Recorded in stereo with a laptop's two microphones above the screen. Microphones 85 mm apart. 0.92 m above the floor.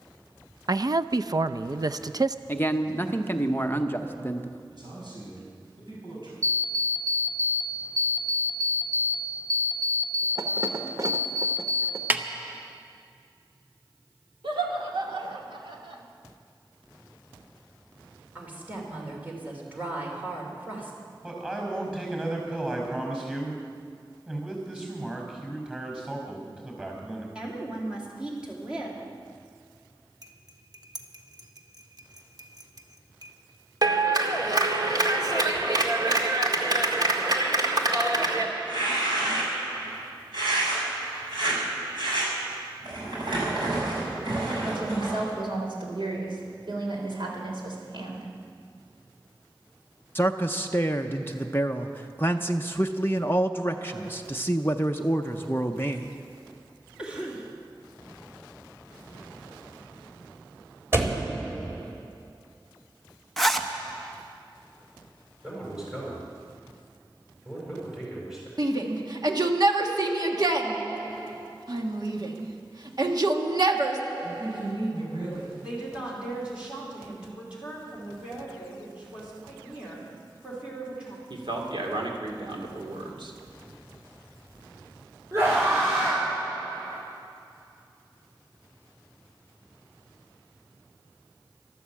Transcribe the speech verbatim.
I have before me the statistic. Again, nothing can be more unjust than... Our stepmother gives us dry, hard crust. But I won't take another pill, I promise you. And with this remark, he retired sulkily to the back of the net. Everyone must eat to live. Zarka stared into the barrel, glancing swiftly in all directions to see whether his orders were obeyed. That one was coming. Lord will take it respect. Leaving, and you'll never see me again! I'm leaving, and you'll never... You can leave me, really. They did not dare to shout to him to return from the barricade, which was quite near, for fear of a trap. He felt the ironic rebound of the words.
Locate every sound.
0.7 s a man speaking: 45° right (ahead or behind), 0.5 m
2.5 s a man speaking: 25° left (ahead or behind), 0.7 m
4.7 s a man speaking: 60° right (ahead or behind), 5.5 m
6.4 s an alarm clock: 40° right (ahead or behind), 1.1 m
12.1 s a snare drum: 20° right (ahead or behind), 0.6 m
14.4 s laughter: 70° right (ahead or behind), 2 m
18.4 s a woman speaking: 20° right (ahead or behind), 2.5 m
21.2 s a man speaking: 15° right (ahead or behind), 5.5 m
27.4 s a woman speaking: 10° right (ahead or behind), 2.5 m
30.2 s cutlery clinking: 45° right (ahead or behind), 0.8 m
33.8 s a clap: 50° right (ahead or behind), 1.8 m
38.6 s tearing paper: 65° right (ahead or behind), 6 m
44.6 s a woman speaking: 70° right (ahead or behind), 4 m
50.1 s a man speaking: 25° left (ahead or behind), 0.5 m
57.0 s a cough: 10° right (ahead or behind), 2.5 m
60.9 s a door slam: 25° right (ahead or behind), 3 m
63.4 s a zipper: centre (ahead or behind), 0.7 m
65.4 s a man speaking: 10° right (ahead or behind), 4.5 m
68.6 s a shout: 50° right (ahead or behind), 1.4 m
74.2 s a woman speaking: 65° right (ahead or behind), 6 m
75.6 s a woman speaking: 15° right (ahead or behind), 3 m
81.3 s a man speaking: 70° right (ahead or behind), 2.5 m
85.3 s a scream: 35° right (ahead or behind), 4.5 m